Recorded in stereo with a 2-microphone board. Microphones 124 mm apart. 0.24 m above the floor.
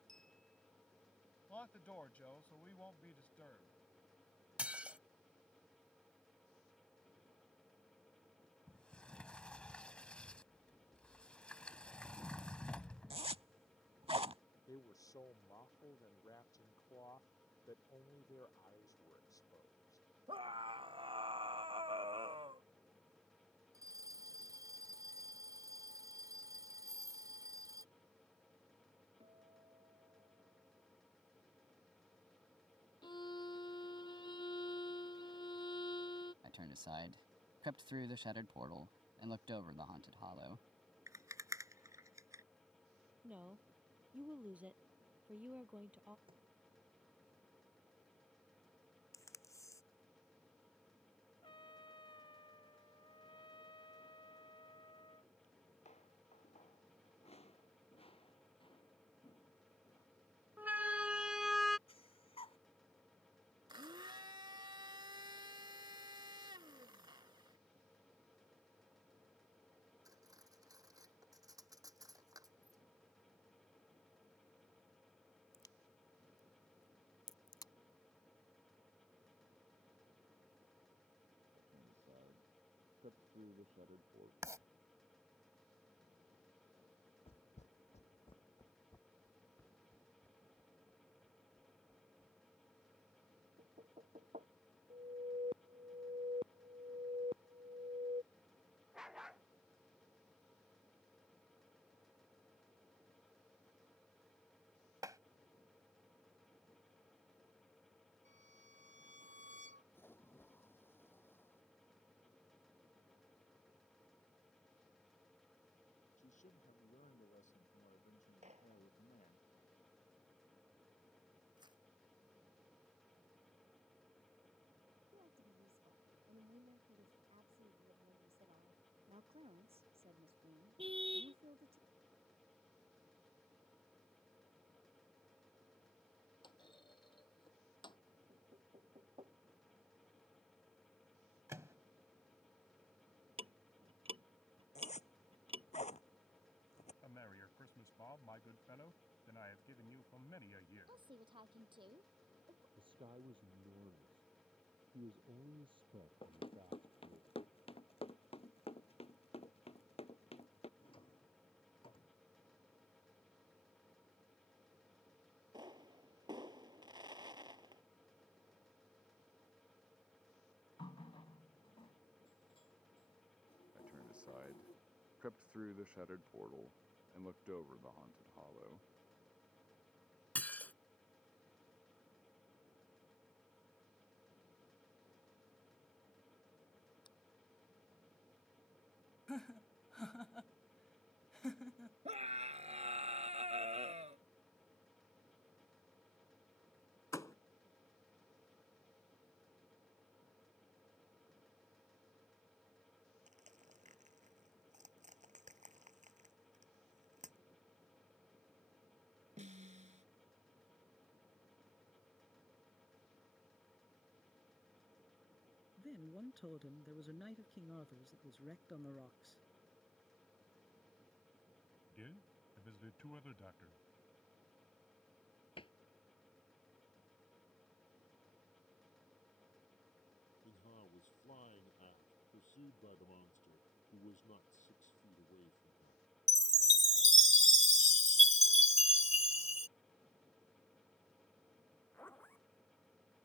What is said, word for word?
Lock the door, Joe, so we won't be disturbed. They were so muffled and wrapped in cloth that only their eyes were exposed. Ah! I turned aside, crept through the shattered portal, and looked over the haunted hollow. No, you will lose it, for you are going to all... Step through the shuttered portal. She should have learned a lesson from our adventure in hell with men. You like to be useful, and a moonmaker was absolutely of no use at all. Now, Clarence, said Miss Green, you feel the... T- A merrier Christmas, Bob, my good fellow, than I have given you for many a year. I'll see what I can do. The sky was enormous. He was only a speck on the vast field. I turned aside, crept through the shattered portal, and looked over the haunted hollow. Then one told him there was a knight of King Arthur's that was wrecked on the rocks. Again, I visited two other doctors. King Har was flying aft, pursued by the monster, who was not six feet away from him.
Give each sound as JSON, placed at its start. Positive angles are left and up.
{"t": 0.1, "sound": "a clink", "side_deg": -80}
{"t": 1.5, "sound": "a man speaking", "side_deg": 10}
{"t": 4.6, "sound": "dishes clattering", "side_deg": -10}
{"t": 8.7, "sound": "a sliding door", "side_deg": 10}
{"t": 13.1, "sound": "a zipper", "side_deg": -50}
{"t": 14.7, "sound": "a man speaking", "side_deg": 30}
{"t": 20.3, "sound": "a scream", "side_deg": -45}
{"t": 23.7, "sound": "a fire alarm", "side_deg": -25}
{"t": 26.9, "sound": "a doorbell", "side_deg": 60}
{"t": 29.2, "sound": "a guitar", "side_deg": -50}
{"t": 33.0, "sound": "a violin", "side_deg": 40}
{"t": 36.4, "sound": "a man speaking", "side_deg": -40}
{"t": 41.1, "sound": "a rattle", "side_deg": -25}
{"t": 43.2, "sound": "a woman speaking", "side_deg": -10}
{"t": 46.3, "sound": "a microwave", "side_deg": -45}
{"t": 49.1, "sound": "tape being pulled", "side_deg": 25}
{"t": 51.4, "sound": "a trumpet", "side_deg": 40}
{"t": 55.4, "sound": "footsteps", "side_deg": 70}
{"t": 60.6, "sound": "a siren", "side_deg": -15}
{"t": 61.9, "sound": "breathing", "side_deg": 50}
{"t": 63.7, "sound": "a blender", "side_deg": -40}
{"t": 70.0, "sound": "cutlery clinking", "side_deg": -30}
{"t": 75.5, "sound": "a crack", "side_deg": 30}
{"t": 81.5, "sound": "a man speaking", "side_deg": -65}
{"t": 84.4, "sound": "writing", "side_deg": -25}
{"t": 87.3, "sound": "footsteps", "side_deg": 50}
{"t": 93.6, "sound": "knocking", "side_deg": -75}
{"t": 94.9, "sound": "an alarm", "side_deg": -60}
{"t": 98.9, "sound": "a dog barking", "side_deg": -5}
{"t": 105.0, "sound": "tapping", "side_deg": -30}
{"t": 108.2, "sound": "a violin", "side_deg": -85}
{"t": 109.9, "sound": "a splash", "side_deg": 15}
{"t": 116.2, "sound": "a man speaking", "side_deg": 80}
{"t": 118.4, "sound": "a gunshot", "side_deg": -70}
{"t": 121.6, "sound": "tearing paper", "side_deg": -35}
{"t": 125.1, "sound": "a woman speaking", "side_deg": -55}
{"t": 129.1, "sound": "a woman speaking", "side_deg": -50}
{"t": 130.8, "sound": "a car horn", "side_deg": -50}
{"t": 136.4, "sound": "a clunk", "side_deg": 40}
{"t": 138.3, "sound": "knocking", "side_deg": -50}
{"t": 141.5, "sound": "a microwave", "side_deg": -25}
{"t": 143.4, "sound": "ticking", "side_deg": -50}
{"t": 144.8, "sound": "a zipper", "side_deg": 65}
{"t": 147.0, "sound": "a man speaking", "side_deg": 30}
{"t": 150.9, "sound": "a woman speaking", "side_deg": -40}
{"t": 152.8, "sound": "a man speaking", "side_deg": -45}
{"t": 156.2, "sound": "running footsteps", "side_deg": 45}
{"t": 160.8, "sound": "a drawer", "side_deg": 45}
{"t": 165.5, "sound": "a pop", "side_deg": -35}
{"t": 170.8, "sound": "a running tap", "side_deg": 45}
{"t": 173.8, "sound": "a man speaking", "side_deg": -10}
{"t": 180.3, "sound": "dishes clattering", "side_deg": 15}
{"t": 187.1, "sound": "a finger snap", "side_deg": 40}
{"t": 189.3, "sound": "laughter", "side_deg": 5}
{"t": 192.1, "sound": "a scream", "side_deg": -60}
{"t": 197.1, "sound": "a thud", "side_deg": 25}
{"t": 203.3, "sound": "crushing", "side_deg": -80}
{"t": 209.4, "sound": "a snare drum", "side_deg": -70}
{"t": 215.8, "sound": "a man speaking", "side_deg": 0}
{"t": 221.9, "sound": "a man speaking", "side_deg": 10}
{"t": 225.6, "sound": "a cupboard door", "side_deg": 45}
{"t": 230.4, "sound": "a man speaking", "side_deg": 80}
{"t": 236.3, "sound": "a chime", "side_deg": -65}
{"t": 241.9, "sound": "a zipper", "side_deg": 15}